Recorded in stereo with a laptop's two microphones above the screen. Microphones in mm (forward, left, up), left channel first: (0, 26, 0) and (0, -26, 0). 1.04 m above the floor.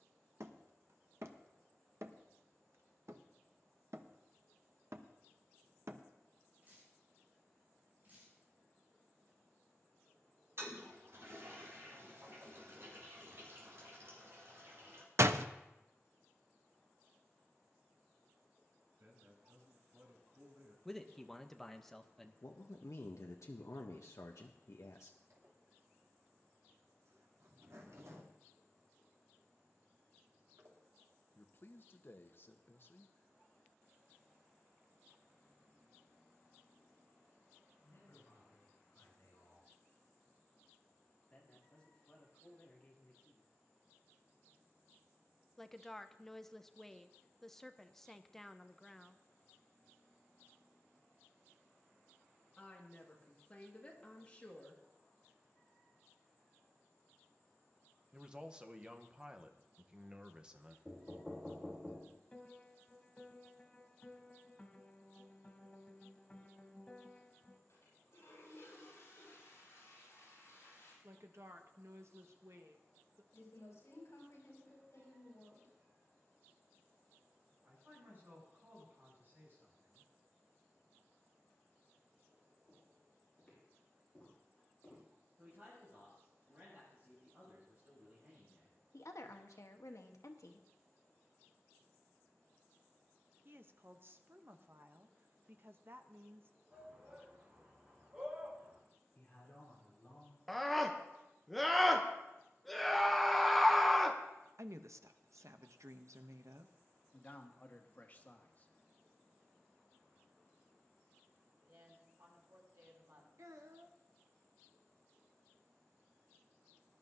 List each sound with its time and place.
0.4 s hammering: 60° right (ahead or behind), 0.9 m
6.6 s dripping: 35° right (ahead or behind), 6 m
10.6 s a toilet flushing: 60° right (ahead or behind), 3.5 m
15.2 s a door slam: 60° right (ahead or behind), 0.6 m
19.0 s a man speaking: 75° right (ahead or behind), 5.5 m
20.9 s a man speaking: 5° left (ahead or behind), 0.7 m
22.4 s a man speaking: 70° left (ahead or behind), 0.8 m
25.3 s a zipper: 75° right (ahead or behind), 2.5 m
31.4 s a man speaking: 45° left (ahead or behind), 1.0 m
37.8 s a man speaking: 55° left (ahead or behind), 8 m
41.3 s a man speaking: 20° left (ahead or behind), 3 m
45.6 s a woman speaking: 5° left (ahead or behind), 0.6 m
52.6 s a woman speaking: 25° left (ahead or behind), 1.7 m
58.1 s a man speaking: 20° right (ahead or behind), 0.8 m
60.9 s knocking: 10° right (ahead or behind), 1.4 m
62.3 s a piano: 20° left (ahead or behind), 1.1 m
67.7 s a toilet flushing: 55° left (ahead or behind), 8 m
71.0 s a woman speaking: 60° right (ahead or behind), 1.2 m
73.3 s a woman speaking: 65° left (ahead or behind), 5.5 m
77.6 s a man speaking: 40° right (ahead or behind), 7 m
82.7 s footsteps: 10° left (ahead or behind), 7.5 m; by 85.0 s 20° left (ahead or behind), 7 m
85.4 s a man speaking: 30° right (ahead or behind), 6 m
88.9 s a woman speaking: 80° left, 1.1 m
93.5 s a woman speaking: 45° right (ahead or behind), 0.7 m
96.7 s a shout: 20° right (ahead or behind), 4.5 m
99.2 s a man speaking: 30° left (ahead or behind), 3.5 m
100.5 s a scream: centre (ahead or behind), 0.6 m
104.6 s a woman speaking: 70° right (ahead or behind), 0.6 m
107.1 s a man speaking: 35° left (ahead or behind), 1.3 m
111.7 s a woman speaking: 80° right, 5.5 m
113.4 s a child speaking: 85° right, 1.2 m